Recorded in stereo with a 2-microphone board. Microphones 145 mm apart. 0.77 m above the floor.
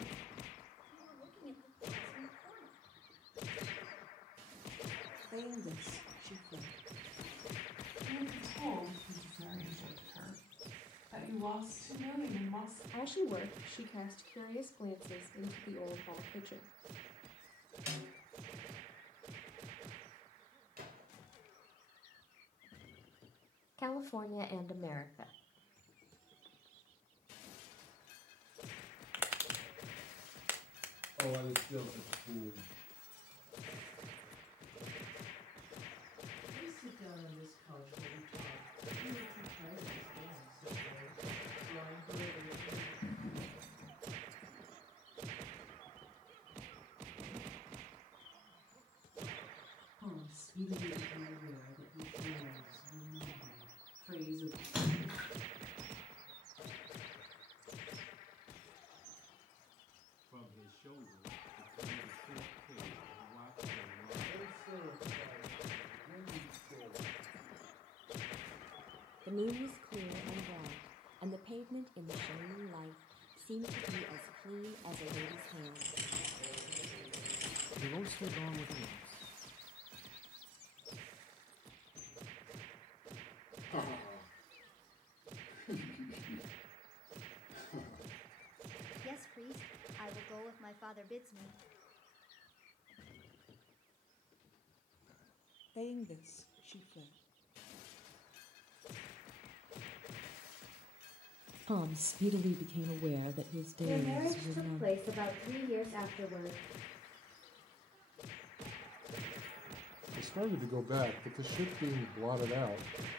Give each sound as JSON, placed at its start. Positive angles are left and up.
{"t": 0.9, "sound": "a woman speaking", "side_deg": 0, "distance_m": 5.5}
{"t": 5.3, "sound": "a woman speaking", "side_deg": -20, "distance_m": 1.7}
{"t": 8.0, "sound": "a woman speaking", "side_deg": -15, "distance_m": 5.0}
{"t": 12.9, "sound": "a woman speaking", "side_deg": 35, "distance_m": 1.7}
{"t": 17.9, "sound": "a snare drum", "side_deg": -20, "distance_m": 4.5}
{"t": 20.8, "sound": "a gunshot", "side_deg": -75, "distance_m": 2.0}
{"t": 23.8, "sound": "a woman speaking", "side_deg": 20, "distance_m": 1.2}
{"t": 29.1, "sound": "tapping", "side_deg": -15, "distance_m": 1.0}
{"t": 31.2, "sound": "a man speaking", "side_deg": -25, "distance_m": 7.0}
{"t": 36.5, "sound": "a woman speaking", "side_deg": -20, "distance_m": 8.0}
{"t": 43.0, "sound": "a drawer", "side_deg": 50, "distance_m": 2.0}
{"t": 50.0, "sound": "a woman speaking", "side_deg": -15, "distance_m": 7.0}
{"t": 54.6, "sound": "a splash", "side_deg": -10, "distance_m": 4.0}
{"t": 60.3, "sound": "a man speaking", "side_deg": -20, "distance_m": 6.0}
{"t": 64.3, "sound": "a man speaking", "side_deg": -80, "distance_m": 3.5}
{"t": 69.3, "sound": "a woman speaking", "side_deg": -35, "distance_m": 0.6}
{"t": 75.8, "sound": "a bell", "side_deg": -85, "distance_m": 4.0}
{"t": 77.8, "sound": "a man speaking", "side_deg": 10, "distance_m": 0.6}
{"t": 83.7, "sound": "laughter", "side_deg": 50, "distance_m": 1.3}
{"t": 89.0, "sound": "a woman speaking", "side_deg": -5, "distance_m": 0.8}
{"t": 95.8, "sound": "a woman speaking", "side_deg": 45, "distance_m": 0.7}
{"t": 101.7, "sound": "a woman speaking", "side_deg": -40, "distance_m": 0.8}
{"t": 103.8, "sound": "a woman speaking", "side_deg": -10, "distance_m": 2.0}
{"t": 110.2, "sound": "a man speaking", "side_deg": -25, "distance_m": 0.7}